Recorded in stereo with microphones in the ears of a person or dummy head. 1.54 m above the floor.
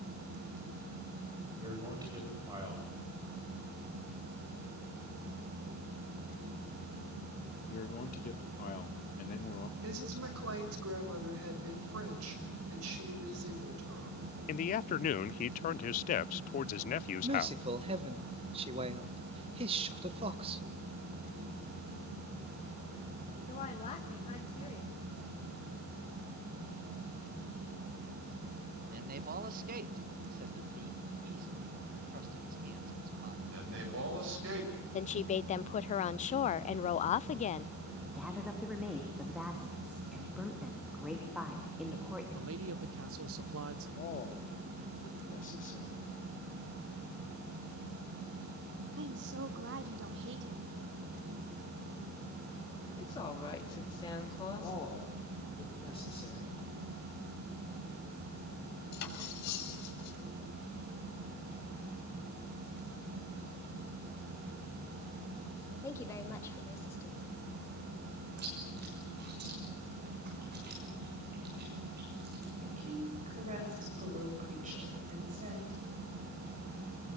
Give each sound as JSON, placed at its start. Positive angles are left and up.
{"t": 1.6, "sound": "a man speaking", "side_deg": -20, "distance_m": 10.0}
{"t": 7.7, "sound": "a man speaking", "side_deg": 50, "distance_m": 1.4}
{"t": 9.8, "sound": "a woman speaking", "side_deg": -85, "distance_m": 6.0}
{"t": 14.5, "sound": "a man speaking", "side_deg": 45, "distance_m": 0.6}
{"t": 17.2, "sound": "a man speaking", "side_deg": -35, "distance_m": 1.5}
{"t": 23.5, "sound": "a woman speaking", "side_deg": 35, "distance_m": 2.0}
{"t": 28.9, "sound": "a man speaking", "side_deg": -50, "distance_m": 1.3}
{"t": 33.5, "sound": "a man speaking", "side_deg": -75, "distance_m": 8.0}
{"t": 34.9, "sound": "a woman speaking", "side_deg": 40, "distance_m": 0.6}
{"t": 38.0, "sound": "a woman speaking", "side_deg": 0, "distance_m": 3.0}
{"t": 42.4, "sound": "a man speaking", "side_deg": -80, "distance_m": 0.9}
{"t": 44.0, "sound": "a man speaking", "side_deg": 40, "distance_m": 3.0}
{"t": 49.0, "sound": "a woman speaking", "side_deg": -65, "distance_m": 2.0}
{"t": 53.0, "sound": "a woman speaking", "side_deg": 25, "distance_m": 4.0}
{"t": 54.6, "sound": "a man speaking", "side_deg": 30, "distance_m": 6.0}
{"t": 58.9, "sound": "cutlery clinking", "side_deg": 65, "distance_m": 7.5}
{"t": 65.8, "sound": "a woman speaking", "side_deg": 15, "distance_m": 2.5}
{"t": 68.4, "sound": "chewing", "side_deg": -55, "distance_m": 6.5}
{"t": 72.6, "sound": "a woman speaking", "side_deg": -40, "distance_m": 9.0}